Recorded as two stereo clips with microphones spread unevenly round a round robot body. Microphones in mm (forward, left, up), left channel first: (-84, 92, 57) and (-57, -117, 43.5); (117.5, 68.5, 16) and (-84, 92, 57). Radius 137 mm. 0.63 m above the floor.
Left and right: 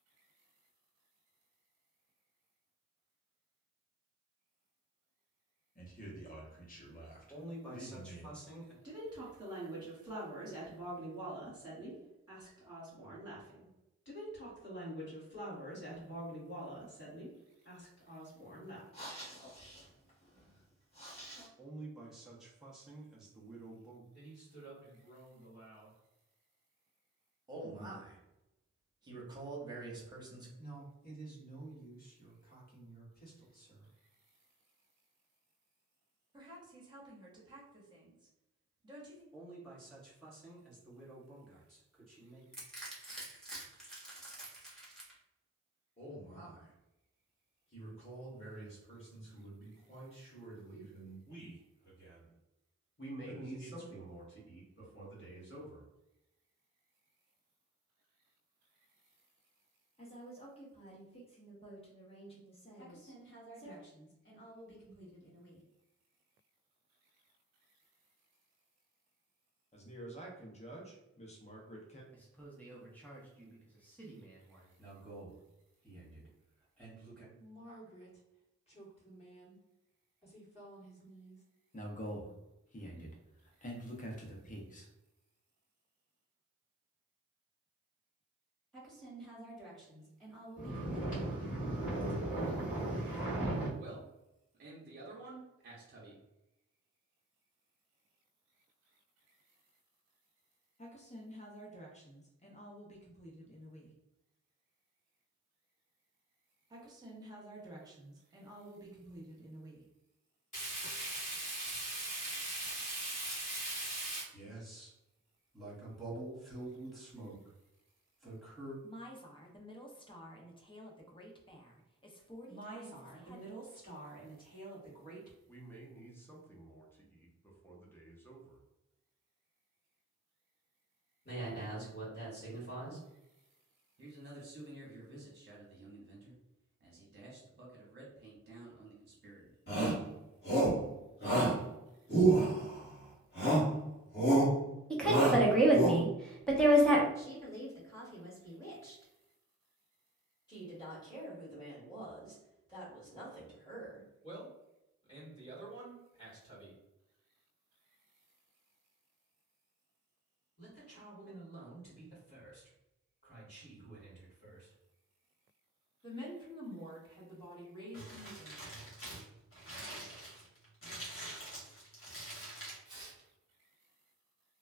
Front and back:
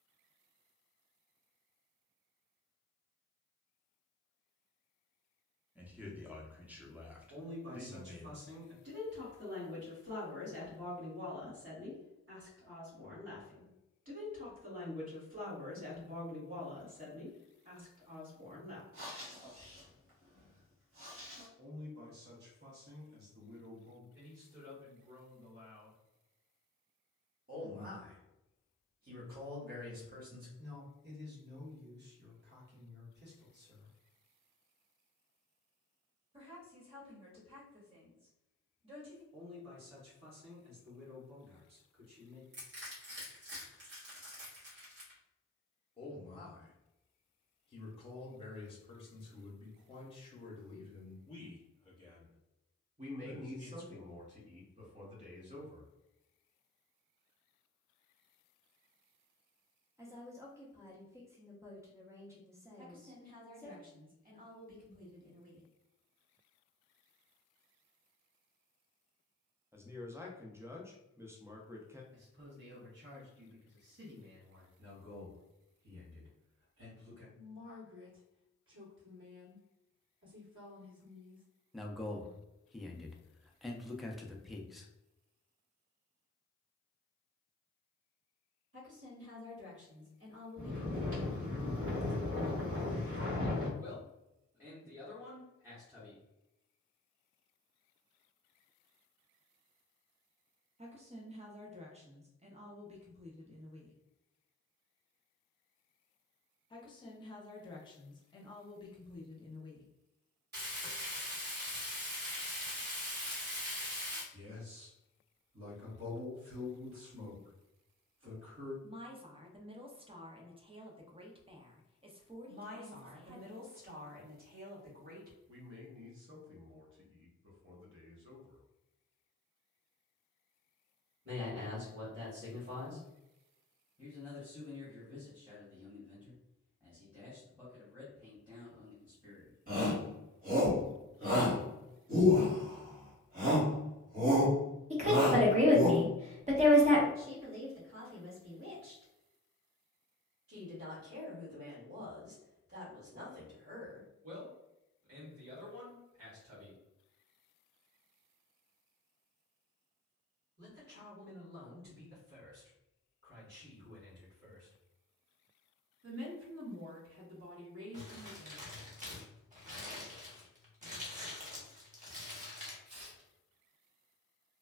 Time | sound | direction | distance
5.8 | a man speaking | 80° left | 0.9 m
7.3 | a man speaking | 175° right | 1.3 m
8.8 | a woman speaking | 160° right | 1.5 m
14.1 | a woman speaking | 120° left | 1.7 m
18.9 | breathing | 160° left | 1.4 m
21.6 | a man speaking | 165° right | 0.7 m
24.1 | a man speaking | 125° left | 1.3 m
27.5 | a man speaking | 140° right | 1.2 m
30.6 | a man speaking | 140° left | 1.5 m
36.3 | a woman speaking | 125° right | 1.3 m
39.3 | a man speaking | 170° right | 1.9 m
42.5 | crushing | 170° right | 1.4 m
46.0 | a man speaking | 40° left | 0.9 m
51.2 | a man speaking | 35° left | 1.4 m
53.0 | a man speaking | 115° left | 1.6 m
60.0 | a woman speaking | 90° left | 0.8 m
62.8 | a woman speaking | 125° left | 1.5 m
69.7 | a man speaking | 85° left | 0.6 m
72.1 | a man speaking | straight behind | 0.7 m
74.8 | a man speaking | 175° right | 1.6 m
77.3 | a woman speaking | 155° left | 2.0 m
81.7 | a man speaking | 70° left | 0.6 m
88.7 | a woman speaking | 170° right | 1.5 m
90.6 | snoring | 150° left | 1.7 m
93.8 | a man speaking | 100° right | 0.8 m
100.8 | a woman speaking | 125° left | 0.6 m
106.7 | a woman speaking | 30° right | 0.6 m
110.5 | frying | 145° left | 1.8 m
114.3 | a man speaking | 170° right | 1.6 m
118.8 | a woman speaking | 125° left | 0.6 m
122.5 | a woman speaking | 135° left | 1.5 m
125.5 | a man speaking | straight behind | 0.9 m
131.2 | a man speaking | 140° left | 1.8 m
134.0 | a man speaking | 95° right | 1.1 m
139.7 | a shout | 125° left | 1.7 m
144.9 | a woman speaking | 170° right | 0.8 m
147.2 | a woman speaking | 175° left | 1.6 m
150.5 | a woman speaking | 170° left | 1.8 m
154.2 | a man speaking | 165° left | 1.8 m
160.6 | a man speaking | 135° left | 1.7 m
166.0 | a woman speaking | 165° left | 1.7 m
167.9 | crumpling | 115° left | 1.3 m
172.8 | tearing paper | 170° right | 1.5 m